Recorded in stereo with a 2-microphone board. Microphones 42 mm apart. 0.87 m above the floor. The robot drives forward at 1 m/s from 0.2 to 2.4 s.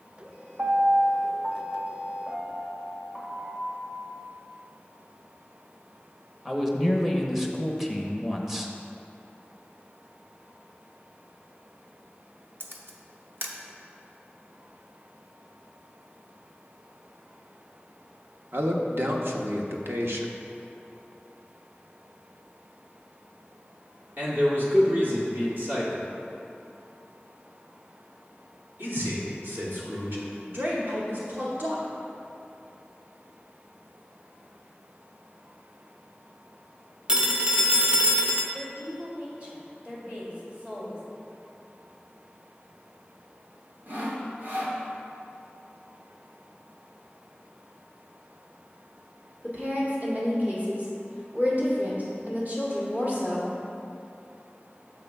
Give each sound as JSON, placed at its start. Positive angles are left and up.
{"t": 0.6, "sound": "a piano", "side_deg": -55, "distance_m": 0.6}
{"t": 6.5, "sound": "a man speaking", "side_deg": -5, "distance_m": 0.8}
{"t": 12.6, "sound": "a camera shutter", "side_deg": -60, "distance_m": 0.7}
{"t": 18.5, "sound": "a man speaking", "side_deg": -65, "distance_m": 0.8}
{"t": 24.2, "sound": "a man speaking", "side_deg": -60, "distance_m": 2.0}
{"t": 28.8, "sound": "a man speaking", "side_deg": -65, "distance_m": 1.9}
{"t": 30.5, "sound": "a woman speaking", "side_deg": -50, "distance_m": 0.9}
{"t": 37.1, "sound": "a phone ringing", "side_deg": -20, "distance_m": 0.6}
{"t": 38.5, "sound": "a woman speaking", "side_deg": -25, "distance_m": 2.5}
{"t": 43.9, "sound": "sawing", "side_deg": -50, "distance_m": 1.1}
{"t": 49.4, "sound": "a woman speaking", "side_deg": -40, "distance_m": 2.5}